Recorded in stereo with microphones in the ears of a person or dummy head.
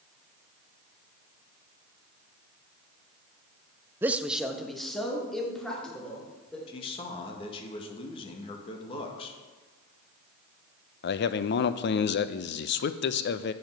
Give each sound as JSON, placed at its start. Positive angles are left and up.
{"t": 4.0, "sound": "a man speaking", "side_deg": -10, "distance_m": 0.5}
{"t": 6.7, "sound": "a man speaking", "side_deg": 30, "distance_m": 1.8}
{"t": 11.0, "sound": "a man speaking", "side_deg": 55, "distance_m": 0.7}